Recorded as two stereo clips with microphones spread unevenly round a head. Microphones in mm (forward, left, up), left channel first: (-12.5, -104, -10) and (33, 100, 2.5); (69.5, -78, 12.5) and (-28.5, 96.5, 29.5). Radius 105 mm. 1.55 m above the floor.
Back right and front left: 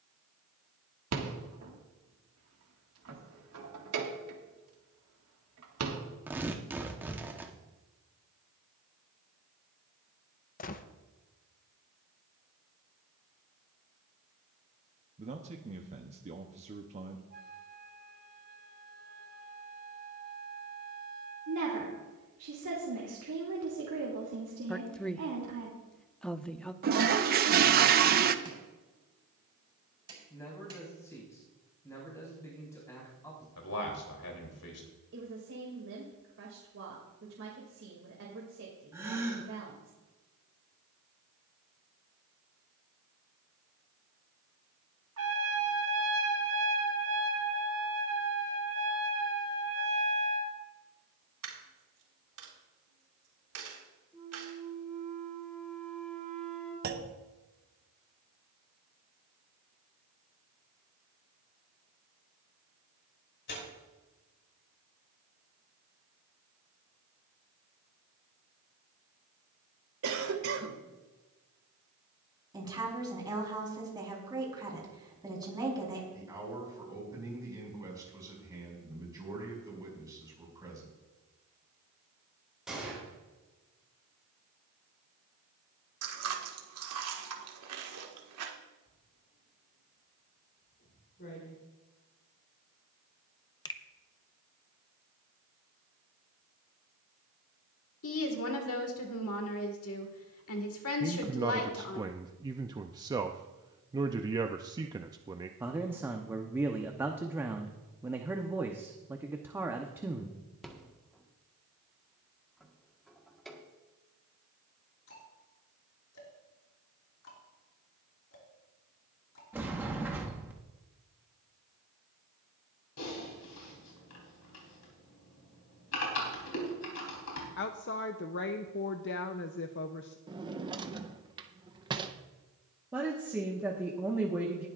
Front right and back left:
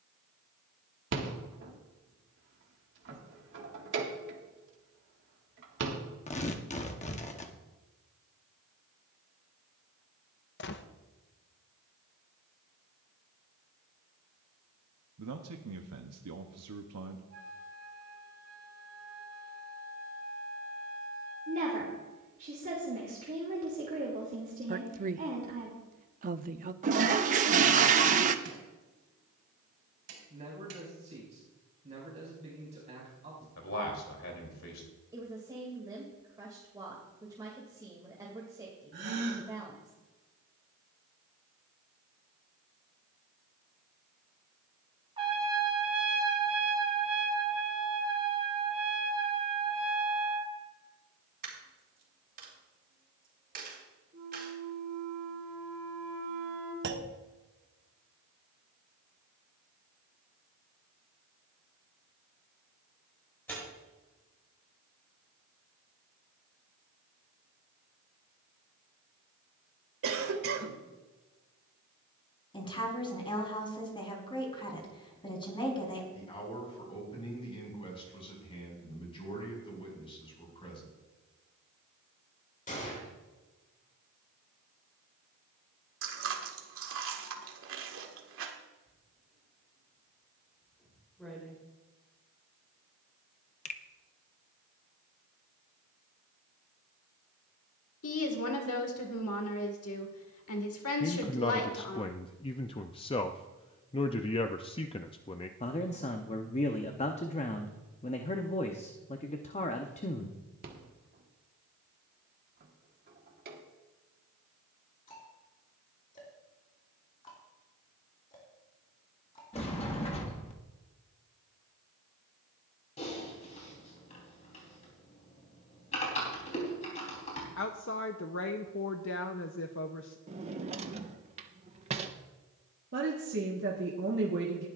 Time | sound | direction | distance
1.1 | a rattle | 90° left | 1.9 m
6.3 | tearing paper | 5° right | 1.1 m
10.6 | a gunshot | 65° right | 0.6 m
15.2 | a man speaking | 140° left | 0.8 m
17.3 | a flute | 110° left | 3.5 m
21.5 | a woman speaking | 70° left | 3 m
24.7 | a man speaking | 175° left | 0.6 m
26.8 | a toilet flushing | 90° left | 0.6 m
28.4 | chopping | 150° left | 5 m
30.3 | a man speaking | straight behind | 4.5 m
33.6 | a man speaking | 90° right | 3 m
35.1 | a woman speaking | 45° left | 2.5 m
38.9 | a gasp | 155° left | 2.5 m
45.2 | a trumpet | 55° left | 3 m
51.4 | a dropped coin | 75° left | 4.5 m
54.1 | a flute | 170° left | 3.5 m
56.8 | a clunk | 110° left | 0.9 m
63.5 | tearing paper | 140° right | 5.5 m
70.0 | a cough | 105° left | 2.0 m
72.5 | a woman speaking | 5° left | 4 m
76.1 | a man speaking | 5° left | 6 m
82.7 | a gunshot | 10° right | 5 m
86.0 | chewing | 95° left | 1.7 m
88.9 | writing | 150° right | 3.5 m
93.7 | a finger snap | 50° right | 0.6 m
98.0 | a woman speaking | 80° right | 1.8 m
101.0 | a man speaking | 5° left | 0.5 m
105.6 | a man speaking | straight ahead | 0.8 m
110.6 | a rattle | 170° left | 1.4 m
115.1 | ticking | 120° right | 4 m
119.5 | a sliding door | straight ahead | 1.6 m
123.0 | typing on a keyboard | 120° right | 3.5 m
127.6 | a woman speaking | 80° right | 0.6 m
130.3 | a drawer | 120° left | 0.7 m
132.9 | a woman speaking | 160° left | 1.4 m